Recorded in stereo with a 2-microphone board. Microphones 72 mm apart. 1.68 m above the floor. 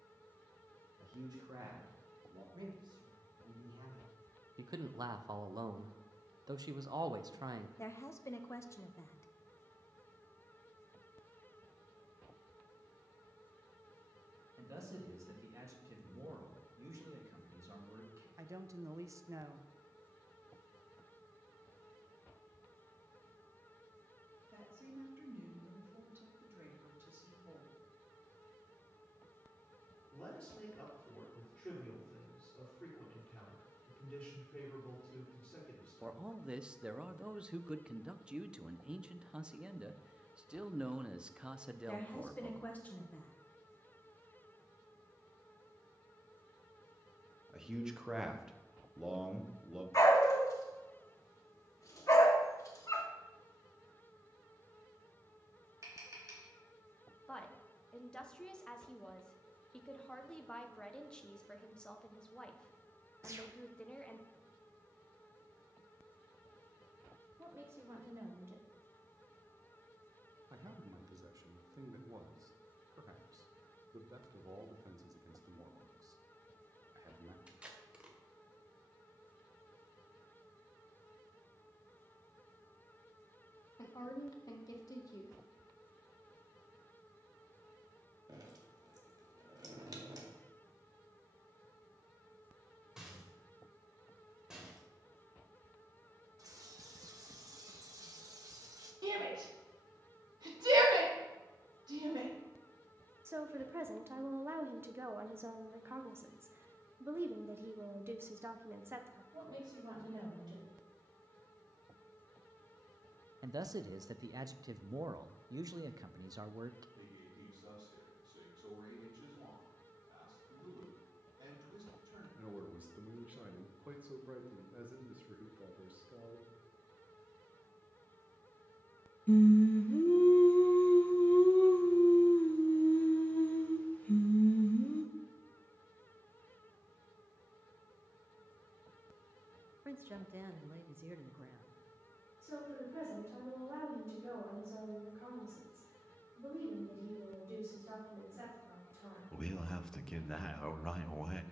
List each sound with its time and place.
1.0 s a man speaking: 55° right (ahead or behind), 1.4 m; by 2.4 s 70° right (ahead or behind), 2.5 m
2.5 s a man speaking: 85° right, 2.5 m
4.6 s a man speaking: 60° right (ahead or behind), 0.6 m
7.8 s a woman speaking: 40° left (ahead or behind), 0.7 m
14.6 s a man speaking: 45° right (ahead or behind), 2 m
18.4 s a man speaking: 45° right (ahead or behind), 0.7 m
24.5 s a woman speaking: 35° right (ahead or behind), 2.5 m
30.1 s a man speaking: 10° left (ahead or behind), 5 m
36.0 s a man speaking: 10° right (ahead or behind), 0.6 m
41.9 s a woman speaking: 20° left (ahead or behind), 1.6 m
47.5 s a man speaking: 10° right (ahead or behind), 1.1 m
49.9 s a dog barking: 50° left (ahead or behind), 1.5 m
55.8 s tapping: 45° right (ahead or behind), 2.5 m
57.3 s a woman speaking: 15° left (ahead or behind), 1.1 m
63.2 s a gunshot: 40° right (ahead or behind), 1.0 m
67.4 s a woman speaking: 35° right (ahead or behind), 1.8 m
70.5 s a man speaking: 55° right (ahead or behind), 1.1 m
77.5 s tape being pulled: 15° right (ahead or behind), 1.4 m
83.8 s a woman speaking: 55° left (ahead or behind), 1.7 m
88.3 s dripping: 60° right (ahead or behind), 1.9 m
93.0 s a rattle: 10° right (ahead or behind), 2.5 m
96.4 s a bird: 50° right (ahead or behind), 1.3 m
99.0 s a shout: 75° right (ahead or behind), 3 m
103.2 s a woman speaking: 30° right (ahead or behind), 1.0 m
109.3 s a woman speaking: 80° right, 4 m
113.4 s a man speaking: 60° right (ahead or behind), 0.5 m
117.0 s a man speaking: 80° right, 3.5 m
122.4 s a man speaking: 20° right (ahead or behind), 1.2 m
129.3 s singing: 25° left (ahead or behind), 0.8 m
139.8 s a woman speaking: 30° right (ahead or behind), 0.8 m
142.4 s a woman speaking: 40° right (ahead or behind), 5 m
149.3 s a man speaking: 10° left (ahead or behind), 0.8 m